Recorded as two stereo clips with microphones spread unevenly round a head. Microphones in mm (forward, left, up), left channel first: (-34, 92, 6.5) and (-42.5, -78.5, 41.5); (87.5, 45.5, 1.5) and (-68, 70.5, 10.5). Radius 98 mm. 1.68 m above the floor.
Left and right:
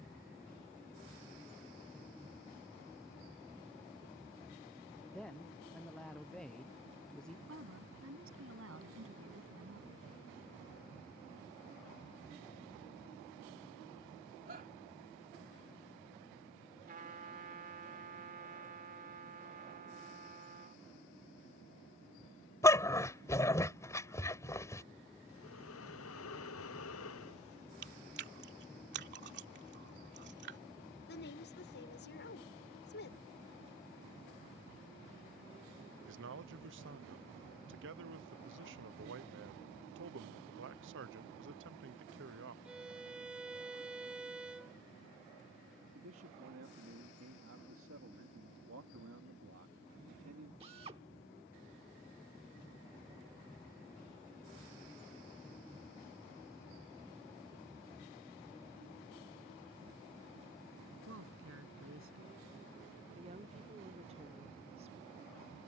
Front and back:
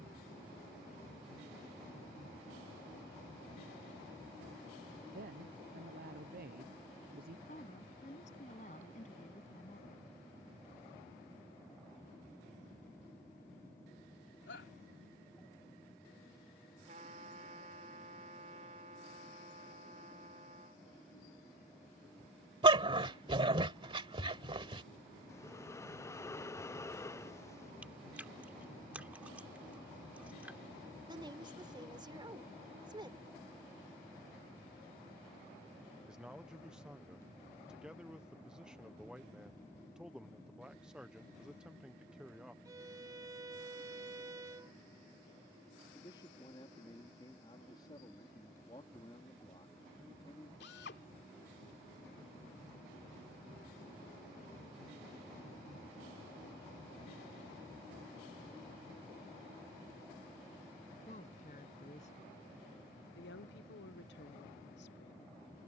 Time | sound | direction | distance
5.1 | a man speaking | straight behind | ?
7.5 | a woman speaking | 70° right | ?
14.5 | a shout | 45° right | ?
16.9 | a trumpet | 130° right | ?
22.6 | a dog barking | 165° left | ?
25.3 | breathing | 65° left | ?
27.8 | chewing | 105° right | ?
31.1 | a woman speaking | 110° left | ?
36.1 | a man speaking | 105° right | ?
42.6 | a violin | 150° right | ?
46.0 | a man speaking | 80° right | ?
50.6 | a drill | 35° right | ?
61.1 | a man speaking | 70° right | ?
63.1 | a woman speaking | 35° right | ?